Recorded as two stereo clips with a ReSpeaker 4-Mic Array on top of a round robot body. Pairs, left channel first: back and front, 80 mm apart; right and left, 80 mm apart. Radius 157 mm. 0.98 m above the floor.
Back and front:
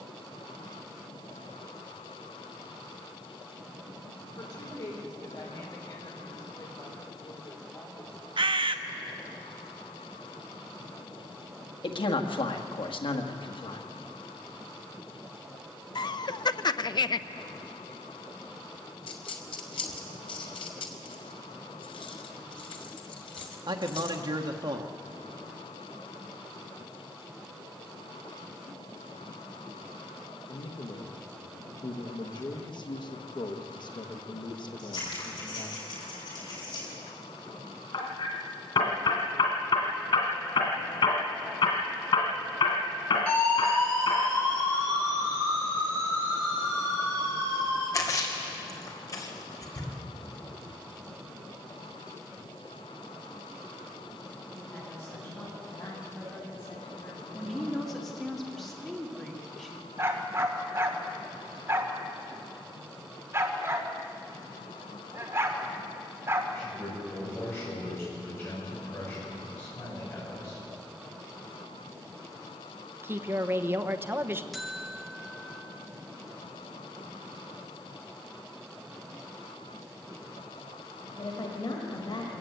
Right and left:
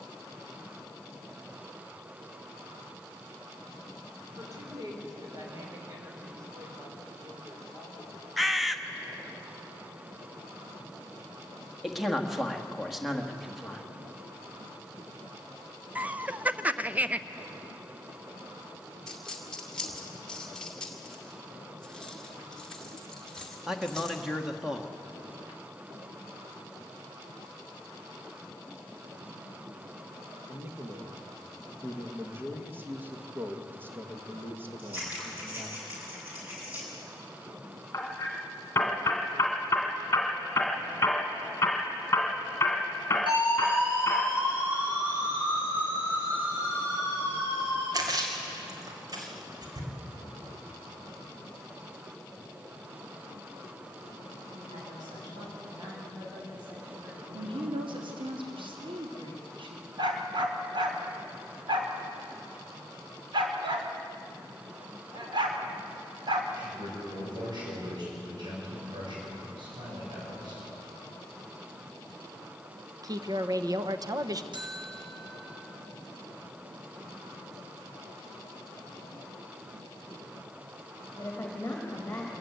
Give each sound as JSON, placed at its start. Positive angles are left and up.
{"t": 4.4, "sound": "a woman speaking", "azimuth_deg": 140, "distance_m": 5.0}
{"t": 8.4, "sound": "a bird", "azimuth_deg": 5, "distance_m": 0.9}
{"t": 11.8, "sound": "a man speaking", "azimuth_deg": 180, "distance_m": 1.6}
{"t": 15.9, "sound": "laughter", "azimuth_deg": 160, "distance_m": 0.8}
{"t": 19.1, "sound": "a dropped coin", "azimuth_deg": -170, "distance_m": 0.9}
{"t": 23.7, "sound": "a man speaking", "azimuth_deg": 5, "distance_m": 1.2}
{"t": 30.5, "sound": "a man speaking", "azimuth_deg": 155, "distance_m": 1.6}
{"t": 34.8, "sound": "scissors", "azimuth_deg": 160, "distance_m": 7.5}
{"t": 37.9, "sound": "hammering", "azimuth_deg": -150, "distance_m": 2.0}
{"t": 43.3, "sound": "a siren", "azimuth_deg": 105, "distance_m": 8.0}
{"t": 47.9, "sound": "a splash", "azimuth_deg": 130, "distance_m": 2.5}
{"t": 54.5, "sound": "a woman speaking", "azimuth_deg": 120, "distance_m": 9.0}
{"t": 57.3, "sound": "a woman speaking", "azimuth_deg": 95, "distance_m": 2.0}
{"t": 60.0, "sound": "a dog barking", "azimuth_deg": 60, "distance_m": 1.6}
{"t": 66.5, "sound": "a man speaking", "azimuth_deg": 120, "distance_m": 6.0}
{"t": 73.0, "sound": "a woman speaking", "azimuth_deg": 60, "distance_m": 1.1}
{"t": 74.5, "sound": "a buzzer", "azimuth_deg": 90, "distance_m": 2.0}
{"t": 81.2, "sound": "a woman speaking", "azimuth_deg": -165, "distance_m": 2.5}